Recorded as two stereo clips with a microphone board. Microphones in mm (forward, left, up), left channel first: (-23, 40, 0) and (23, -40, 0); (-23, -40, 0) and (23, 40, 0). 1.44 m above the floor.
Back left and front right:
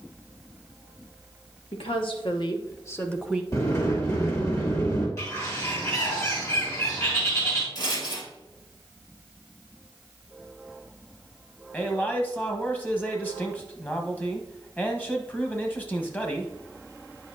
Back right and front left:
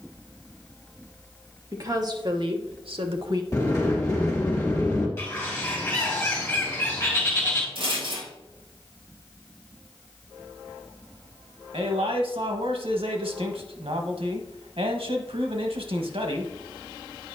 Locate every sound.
1.7 s a woman speaking: 110° left, 1.5 m; by 3.4 s 25° left, 0.9 m
3.5 s a sliding door: straight behind, 2.5 m
5.2 s a bird: 175° left, 3 m
7.8 s a rattle: 80° left, 1.8 m
11.7 s a man speaking: 50° left, 1.3 m